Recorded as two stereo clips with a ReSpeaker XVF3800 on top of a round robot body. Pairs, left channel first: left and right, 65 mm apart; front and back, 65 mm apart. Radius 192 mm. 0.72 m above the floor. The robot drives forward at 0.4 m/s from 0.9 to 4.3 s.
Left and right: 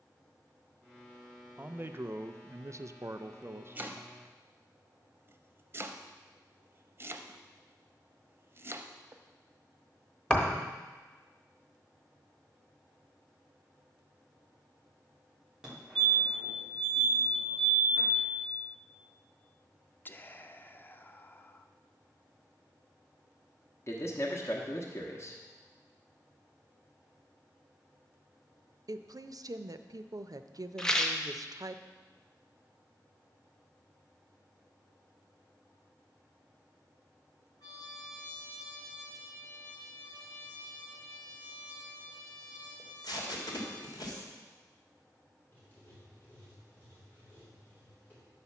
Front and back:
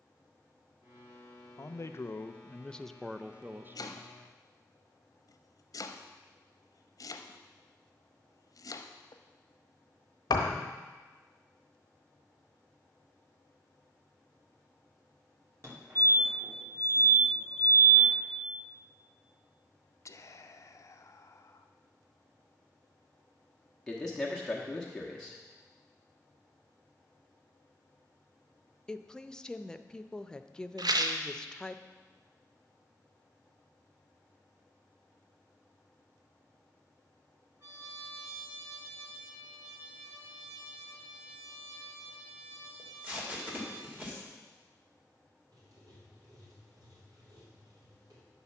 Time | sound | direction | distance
1.6 | a man speaking | 30° right | 0.8 m
3.8 | chopping | 25° right | 0.8 m
10.3 | a thud | 15° left | 0.8 m
15.6 | a fire alarm | 160° right | 2.5 m
20.1 | whispering | 30° left | 0.8 m
23.9 | a man speaking | 75° left | 1.3 m
28.9 | a woman speaking | 80° right | 0.7 m
30.8 | a rattle | 170° left | 0.6 m
37.6 | a trumpet | 125° left | 5 m
42.8 | tape being pulled | 115° left | 2 m
45.5 | writing | 155° left | 3 m